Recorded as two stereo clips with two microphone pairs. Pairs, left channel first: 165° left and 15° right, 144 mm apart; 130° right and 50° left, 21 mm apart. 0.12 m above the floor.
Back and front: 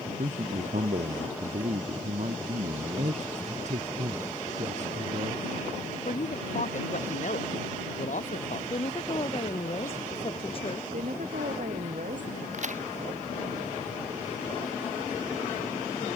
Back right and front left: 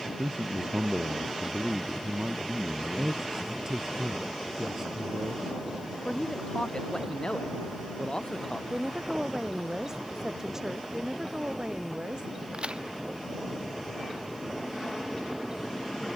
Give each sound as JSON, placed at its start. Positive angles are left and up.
{"t": 0.2, "sound": "a man speaking", "azimuth_deg": 5}
{"t": 3.0, "sound": "a man speaking", "azimuth_deg": 0}
{"t": 6.0, "sound": "a man speaking", "azimuth_deg": -165}
{"t": 8.7, "sound": "a woman speaking", "azimuth_deg": 120}
{"t": 10.9, "sound": "a woman speaking", "azimuth_deg": 10}
{"t": 12.5, "sound": "a crack", "azimuth_deg": 20}